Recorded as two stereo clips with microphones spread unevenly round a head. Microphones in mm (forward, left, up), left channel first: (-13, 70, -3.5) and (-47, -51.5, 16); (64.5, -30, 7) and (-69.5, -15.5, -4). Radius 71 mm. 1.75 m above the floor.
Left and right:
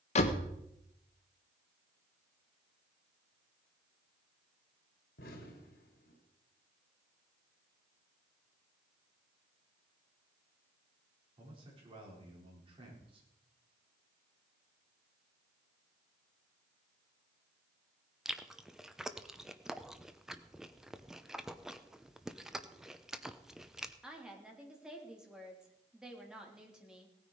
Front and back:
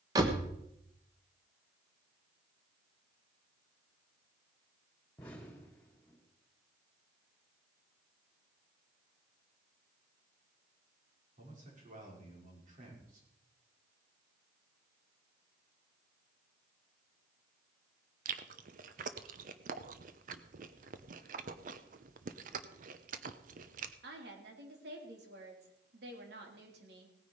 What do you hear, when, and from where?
0.1 s a door slam: 105° left, 1.4 m
5.2 s an explosion: 75° left, 3 m
11.4 s a man speaking: 150° right, 6.5 m
18.2 s chewing: 175° left, 0.9 m
24.0 s a woman speaking: 170° left, 3.5 m